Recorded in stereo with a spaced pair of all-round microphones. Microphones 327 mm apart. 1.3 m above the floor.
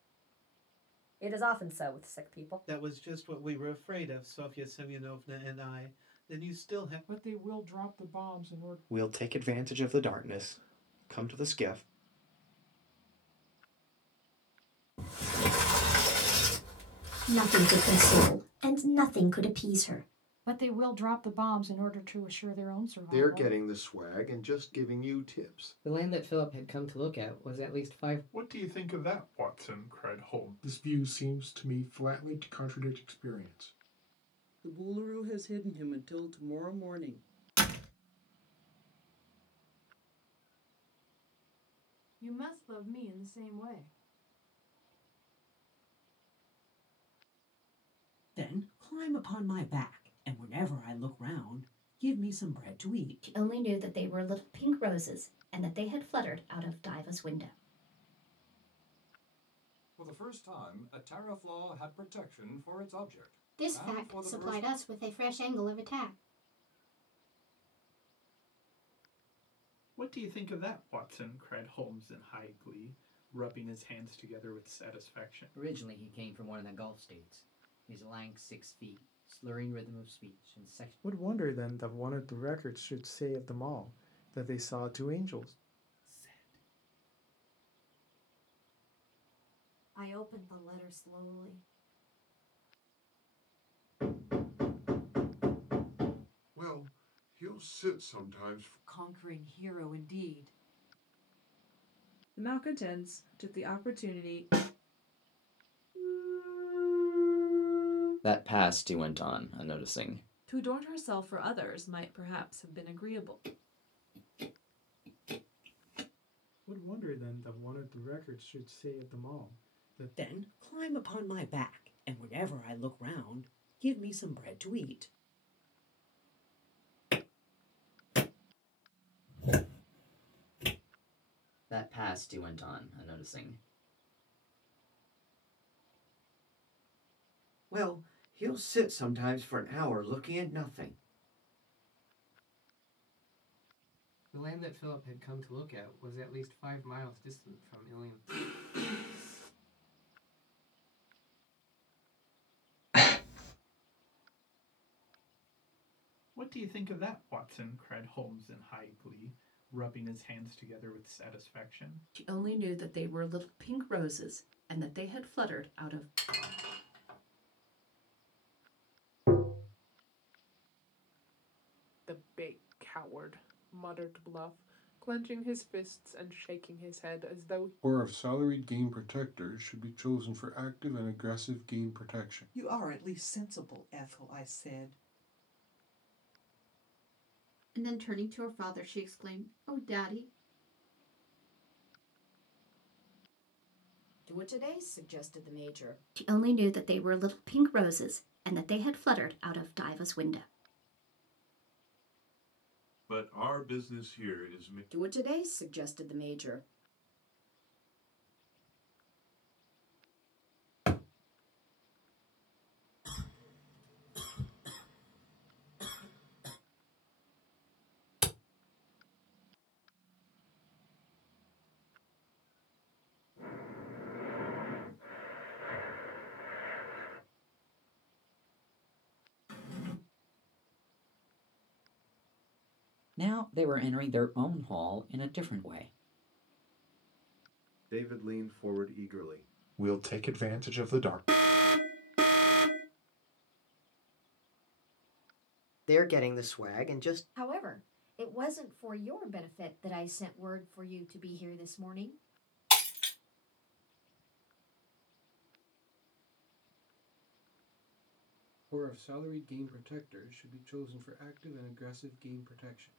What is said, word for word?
It is often so with sick people. That was just what we were afraid of, Sofia Semyonovna and I. Then you still have... But they will drop the bombs in order... We'll take advantage of the darkness. Come to the skiff. Nothing could console, and nothing could appease her. But they will drop the bombs in order to assure their own survival. They're getting the swag and just giving you tips. The land that Philip had come to look at was at least five... What do you think of that, Watson? Cried Holmes. This view seems to me flatly to contradict experience. The Boolaroo has hidden him until tomorrow morning. You must love me in the same way. Then climb upon my back, and whenever I look round, give me some bread to eat. She only knew that they were little pink roses, and that they had fluttered out of Diva's window. For the first time, a Terraflaw had protection for its object. This and fact supplied us with a fresh angle of attack. What do you think of that, Watson? Cried Holmes in high glee, rubbing his hands together with satisfaction. Originally he came from one of the Gulf states. He's lank six feet, slurring rhythm of speech, and sex... What wonder, then, that one of the records should say of them all that they saw two angels. I opened the letter slowly. Well, he'll sit sometimes. Conquering hero indeed. The malcontents took the opportunity... That passed, he went on, unnoticing. To adorn herself for others might perhaps have been agreeable. What wonder, then, that one of the records should say of them all that... Then climb upon my back, and whenever I look round, give me some bread to eat. That passed, he went on, unnoticing. Well, he'll sit sometimes for an hour looking at nothing. The land that Philip had come to look at was at least five miles distant from Ilium. What do you think of that, Watson? Cried Holmes in high glee, rubbing his hands together with satisfaction. She only knew that they were little pink roses, and that they had fluttered out of... The big coward, muttered Bluff, clenching his fists and shaking his head as though... Or if salaried game protectors should be chosen for active and aggressive game protection. You are at least sensible, Ethel, I said. And then turning to her father, she exclaimed, "Oh, Daddy." Do it today, suggested the Major. She only knew that they were little pink roses, and that they had fluttered out of Diva's window. But our business here is... Do it today, suggested the Major. Now they were entering their own hall in a different way. David leaned forward eagerly. We'll take advantage of the dark. They're getting the swag and just... However, it wasn't for your benefit that I sent word for you to be here this morning. Or if salaried game protectors should be chosen for active and aggressive game protection.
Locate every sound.
1.2 s a woman speaking: 5° right (ahead or behind), 0.8 m
2.7 s a man speaking: 20° right (ahead or behind), 1.0 m
7.1 s a woman speaking: 80° right, 0.8 m
8.9 s a man speaking: 25° right (ahead or behind), 0.5 m
15.0 s a sliding door: 15° left (ahead or behind), 1.6 m
17.3 s a woman speaking: 45° left (ahead or behind), 1.4 m
20.5 s a woman speaking: 85° right, 0.7 m
23.1 s a man speaking: 70° left (ahead or behind), 0.8 m
25.9 s a man speaking: 20° left (ahead or behind), 0.5 m
28.3 s a man speaking: 30° left (ahead or behind), 1.4 m
30.6 s a man speaking: 65° left (ahead or behind), 1.4 m
34.6 s a woman speaking: 35° right (ahead or behind), 0.6 m
37.6 s a door slam: 55° right (ahead or behind), 0.6 m
42.2 s a woman speaking: 10° left (ahead or behind), 1.6 m
48.4 s a woman speaking: 15° left (ahead or behind), 1.7 m
53.2 s a woman speaking: 20° right (ahead or behind), 1.1 m
60.0 s a man speaking: 65° left (ahead or behind), 1.0 m
63.6 s a woman speaking: 60° right (ahead or behind), 0.7 m
70.0 s a man speaking: 60° left (ahead or behind), 1.4 m
75.5 s a man speaking: 5° left (ahead or behind), 0.8 m
81.0 s a man speaking: 10° left (ahead or behind), 0.6 m
86.0 s whispering: 5° left (ahead or behind), 1.5 m
90.0 s a woman speaking: 80° left, 0.9 m
94.0 s hammering: centre (ahead or behind), 1.3 m
96.6 s a man speaking: 50° right (ahead or behind), 1.0 m
98.9 s a woman speaking: 65° left (ahead or behind), 0.9 m
102.4 s a woman speaking: 30° left (ahead or behind), 0.5 m
104.5 s a snare drum: 45° right (ahead or behind), 0.7 m
106.0 s a clunk: 50° right (ahead or behind), 1.1 m
108.2 s a man speaking: 15° left (ahead or behind), 0.5 m
110.5 s a woman speaking: 50° left (ahead or behind), 0.7 m
113.4 s ticking: 25° right (ahead or behind), 0.9 m
116.7 s a man speaking: 65° left (ahead or behind), 0.9 m
120.2 s a woman speaking: 25° left (ahead or behind), 0.5 m
127.1 s a clap: 35° left (ahead or behind), 1.4 m
131.7 s a man speaking: 30° left (ahead or behind), 1.5 m
137.7 s a man speaking: 35° right (ahead or behind), 0.9 m
144.3 s a man speaking: 80° left, 1.3 m
148.3 s throat clearing: 40° left (ahead or behind), 1.2 m
152.9 s breathing: 35° left (ahead or behind), 0.8 m
156.4 s a man speaking: 15° left (ahead or behind), 1.7 m
162.2 s a woman speaking: 45° right (ahead or behind), 0.8 m
166.2 s dishes clattering: 50° left (ahead or behind), 1.3 m
169.3 s tapping: 35° right (ahead or behind), 0.5 m
172.1 s a woman speaking: 5° right (ahead or behind), 0.6 m
177.8 s a man speaking: 15° right (ahead or behind), 0.8 m
182.6 s a woman speaking: 25° left (ahead or behind), 1.0 m
187.8 s a woman speaking: 40° right (ahead or behind), 0.7 m
194.3 s a woman speaking: 90° left, 0.8 m
196.2 s a woman speaking: 45° right (ahead or behind), 0.5 m
203.1 s a man speaking: 85° left, 1.4 m
204.9 s a woman speaking: 45° right (ahead or behind), 0.6 m
210.9 s a thud: 20° left (ahead or behind), 1.9 m
213.1 s a cough: 25° left (ahead or behind), 1.7 m
218.2 s a camera shutter: centre (ahead or behind), 0.9 m
223.4 s breathing: 60° left (ahead or behind), 1.1 m
229.5 s a drawer: 70° left (ahead or behind), 1.1 m
233.2 s a man speaking: 20° right (ahead or behind), 0.5 m
237.9 s a man speaking: 45° right (ahead or behind), 0.7 m
239.8 s a man speaking: 20° right (ahead or behind), 0.8 m
241.3 s an alarm: 70° right (ahead or behind), 0.8 m
245.9 s a man speaking: 60° left (ahead or behind), 0.5 m
247.4 s a woman speaking: 5° right (ahead or behind), 1.2 m
252.7 s breaking glass: 15° left (ahead or behind), 2.0 m
258.7 s a man speaking: 35° right (ahead or behind), 0.7 m